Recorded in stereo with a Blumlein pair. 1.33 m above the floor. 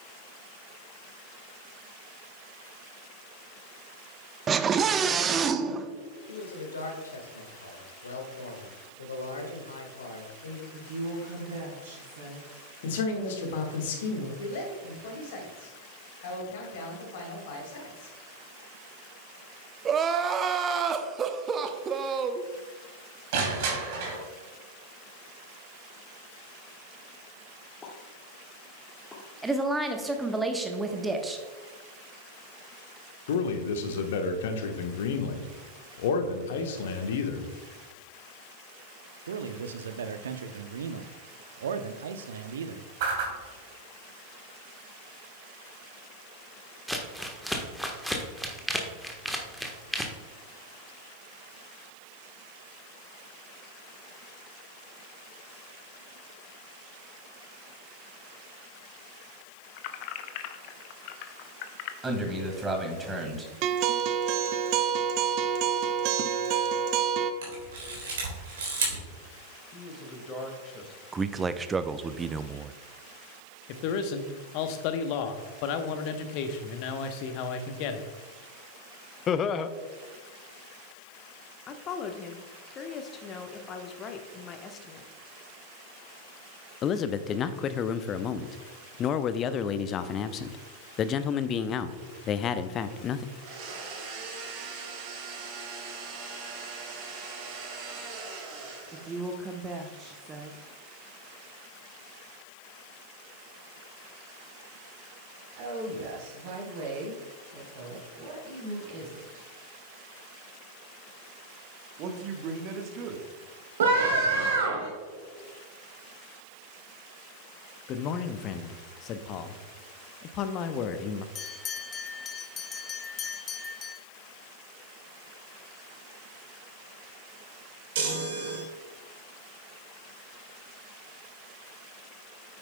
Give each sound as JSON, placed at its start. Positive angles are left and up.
{"t": 4.5, "sound": "a scream", "azimuth_deg": -20, "distance_m": 0.8}
{"t": 6.3, "sound": "a man speaking", "azimuth_deg": 70, "distance_m": 1.7}
{"t": 10.7, "sound": "a woman speaking", "azimuth_deg": -60, "distance_m": 4.0}
{"t": 12.8, "sound": "a man speaking", "azimuth_deg": 55, "distance_m": 1.8}
{"t": 14.4, "sound": "a woman speaking", "azimuth_deg": 50, "distance_m": 3.5}
{"t": 19.9, "sound": "crying", "azimuth_deg": -25, "distance_m": 0.7}
{"t": 23.3, "sound": "crushing", "azimuth_deg": -50, "distance_m": 3.0}
{"t": 27.8, "sound": "a pop", "azimuth_deg": 15, "distance_m": 2.0}
{"t": 29.4, "sound": "a woman speaking", "azimuth_deg": -5, "distance_m": 1.1}
{"t": 33.3, "sound": "a man speaking", "azimuth_deg": 55, "distance_m": 1.2}
{"t": 39.3, "sound": "a man speaking", "azimuth_deg": -65, "distance_m": 0.7}
{"t": 43.0, "sound": "a whoosh", "azimuth_deg": -50, "distance_m": 3.0}
{"t": 46.9, "sound": "crumpling", "azimuth_deg": 0, "distance_m": 1.2}
{"t": 59.8, "sound": "keys jangling", "azimuth_deg": 45, "distance_m": 0.7}
{"t": 62.0, "sound": "a man speaking", "azimuth_deg": -15, "distance_m": 1.9}
{"t": 63.6, "sound": "a guitar", "azimuth_deg": -40, "distance_m": 0.6}
{"t": 67.4, "sound": "a camera shutter", "azimuth_deg": -60, "distance_m": 3.5}
{"t": 69.7, "sound": "a man speaking", "azimuth_deg": 30, "distance_m": 2.0}
{"t": 71.1, "sound": "a man speaking", "azimuth_deg": -15, "distance_m": 0.5}
{"t": 73.7, "sound": "a man speaking", "azimuth_deg": 45, "distance_m": 1.0}
{"t": 79.3, "sound": "laughter", "azimuth_deg": 25, "distance_m": 0.6}
{"t": 81.7, "sound": "a woman speaking", "azimuth_deg": 30, "distance_m": 1.1}
{"t": 86.8, "sound": "a man speaking", "azimuth_deg": 30, "distance_m": 0.6}
{"t": 93.3, "sound": "a blender", "azimuth_deg": -45, "distance_m": 2.0}
{"t": 98.9, "sound": "a woman speaking", "azimuth_deg": -15, "distance_m": 1.0}
{"t": 105.6, "sound": "a woman speaking", "azimuth_deg": -45, "distance_m": 4.0}
{"t": 112.0, "sound": "a man speaking", "azimuth_deg": -40, "distance_m": 1.4}
{"t": 113.8, "sound": "a scream", "azimuth_deg": -60, "distance_m": 1.8}
{"t": 117.9, "sound": "a man speaking", "azimuth_deg": 35, "distance_m": 0.8}
{"t": 121.3, "sound": "a bell", "azimuth_deg": 25, "distance_m": 1.1}
{"t": 128.0, "sound": "a chime", "azimuth_deg": -55, "distance_m": 1.7}